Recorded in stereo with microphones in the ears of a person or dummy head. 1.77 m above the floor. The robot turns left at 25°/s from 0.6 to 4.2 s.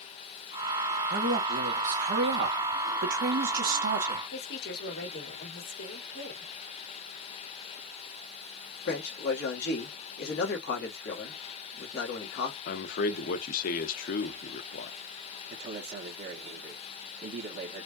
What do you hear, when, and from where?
1.1 s a woman speaking: 50° right, 1.2 m; by 4.2 s 125° right, 1.2 m
4.3 s a woman speaking: 75° left (ahead or behind), 2.5 m
8.9 s a man speaking: 70° left (ahead or behind), 1.7 m
12.7 s a man speaking: 60° left (ahead or behind), 0.7 m
15.5 s a man speaking: 50° right (ahead or behind), 1.2 m